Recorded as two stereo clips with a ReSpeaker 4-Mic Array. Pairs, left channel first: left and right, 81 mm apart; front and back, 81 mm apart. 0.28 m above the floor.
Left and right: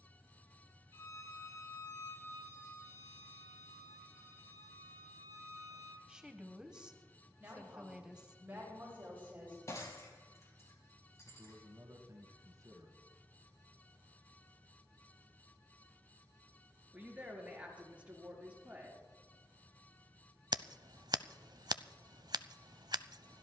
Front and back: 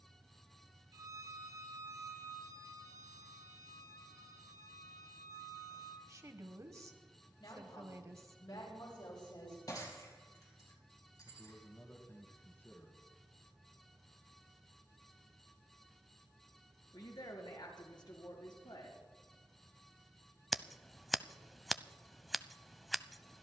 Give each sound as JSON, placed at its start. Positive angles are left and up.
{"t": 0.9, "sound": "a violin", "azimuth_deg": 140, "distance_m": 1.3}
{"t": 6.1, "sound": "a woman speaking", "azimuth_deg": -165, "distance_m": 1.5}
{"t": 7.4, "sound": "a woman speaking", "azimuth_deg": -25, "distance_m": 9.0}
{"t": 9.7, "sound": "breaking glass", "azimuth_deg": 40, "distance_m": 4.5}
{"t": 11.2, "sound": "a man speaking", "azimuth_deg": -55, "distance_m": 1.8}
{"t": 16.9, "sound": "a woman speaking", "azimuth_deg": -20, "distance_m": 4.5}
{"t": 20.5, "sound": "scissors", "azimuth_deg": -90, "distance_m": 0.5}